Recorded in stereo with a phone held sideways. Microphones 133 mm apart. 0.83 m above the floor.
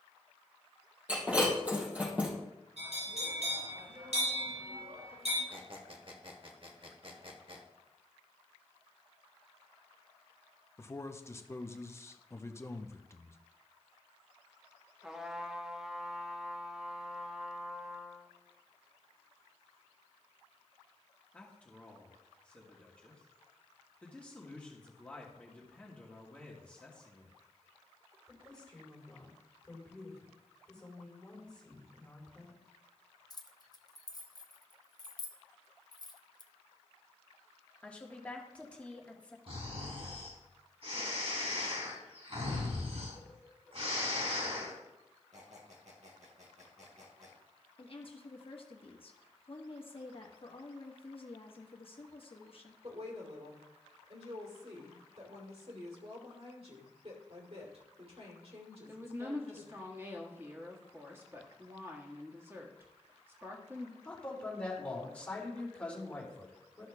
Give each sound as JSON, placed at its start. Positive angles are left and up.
{"t": 1.1, "sound": "breaking glass", "side_deg": -10, "distance_m": 3.0}
{"t": 2.8, "sound": "a bell", "side_deg": -60, "distance_m": 3.0}
{"t": 5.5, "sound": "a squeak", "side_deg": -45, "distance_m": 1.2}
{"t": 10.8, "sound": "a man speaking", "side_deg": 20, "distance_m": 0.7}
{"t": 15.0, "sound": "a trumpet", "side_deg": -5, "distance_m": 0.9}
{"t": 21.3, "sound": "a man speaking", "side_deg": 10, "distance_m": 1.4}
{"t": 28.3, "sound": "a woman speaking", "side_deg": 5, "distance_m": 4.0}
{"t": 33.3, "sound": "keys jangling", "side_deg": 35, "distance_m": 0.7}
{"t": 37.8, "sound": "a woman speaking", "side_deg": 10, "distance_m": 1.5}
{"t": 39.5, "sound": "snoring", "side_deg": -55, "distance_m": 3.0}
{"t": 45.3, "sound": "a squeak", "side_deg": -70, "distance_m": 2.5}
{"t": 47.8, "sound": "a woman speaking", "side_deg": 50, "distance_m": 1.2}
{"t": 52.8, "sound": "a woman speaking", "side_deg": -60, "distance_m": 3.0}
{"t": 58.9, "sound": "a woman speaking", "side_deg": -20, "distance_m": 1.6}
{"t": 64.0, "sound": "a man speaking", "side_deg": 10, "distance_m": 2.5}